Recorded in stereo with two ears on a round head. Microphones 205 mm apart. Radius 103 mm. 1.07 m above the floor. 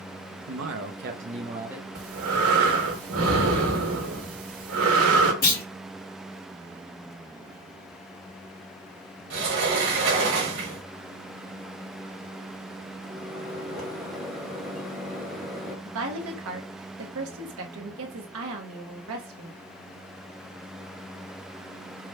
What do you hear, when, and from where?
0.5 s a man speaking: 70° right (ahead or behind), 0.8 m; by 1.9 s 5° right (ahead or behind), 1.0 m
1.9 s breathing: 70° right (ahead or behind), 1.7 m
5.4 s a clunk: 45° left (ahead or behind), 2.5 m
9.3 s a sliding door: 60° right (ahead or behind), 1.6 m
13.0 s a microwave: centre (ahead or behind), 1.2 m
15.8 s a woman speaking: 70° right (ahead or behind), 1.1 m